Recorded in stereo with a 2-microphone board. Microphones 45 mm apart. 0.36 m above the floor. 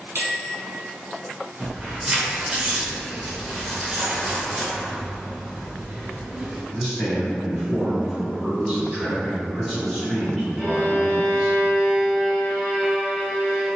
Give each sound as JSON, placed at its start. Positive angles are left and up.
{"t": 0.1, "sound": "a bell", "side_deg": -70, "distance_m": 1.0}
{"t": 1.6, "sound": "keys jangling", "side_deg": -25, "distance_m": 0.8}
{"t": 6.7, "sound": "a man speaking", "side_deg": -15, "distance_m": 1.7}
{"t": 10.6, "sound": "a violin", "side_deg": -25, "distance_m": 1.6}